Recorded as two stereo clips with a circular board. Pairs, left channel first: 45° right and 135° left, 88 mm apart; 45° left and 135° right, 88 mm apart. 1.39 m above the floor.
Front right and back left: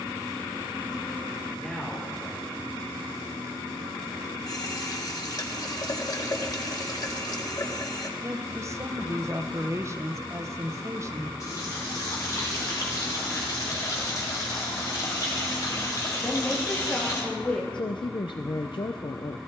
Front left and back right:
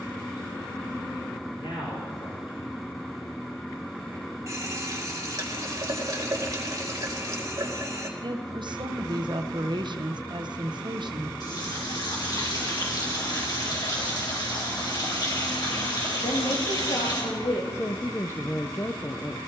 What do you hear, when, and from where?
1.6 s a man speaking: 40° left, 5 m
4.5 s a running tap: 85° right, 1.8 m
8.2 s a woman speaking: 165° right, 1.0 m
11.4 s a running tap: 5° left, 4 m
16.2 s a woman speaking: 35° left, 3 m
17.7 s a woman speaking: 15° right, 0.6 m